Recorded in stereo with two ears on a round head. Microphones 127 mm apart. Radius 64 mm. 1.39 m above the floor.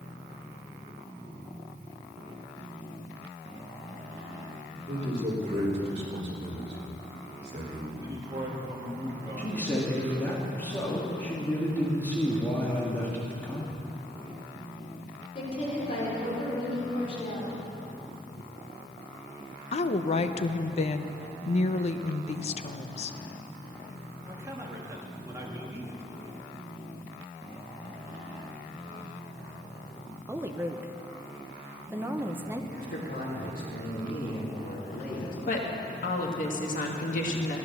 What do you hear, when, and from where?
4.9 s a man speaking: 45° right (ahead or behind), 3.5 m
8.0 s a man speaking: 25° right (ahead or behind), 3 m
9.4 s a man speaking: 10° left (ahead or behind), 2 m
15.3 s a woman speaking: 40° left (ahead or behind), 5 m
19.7 s a woman speaking: 50° left (ahead or behind), 0.8 m
24.3 s a man speaking: 20° right (ahead or behind), 2.0 m
30.3 s a woman speaking: 15° right (ahead or behind), 0.8 m
32.7 s a man speaking: 60° left (ahead or behind), 3 m
35.5 s a woman speaking: 65° left (ahead or behind), 2 m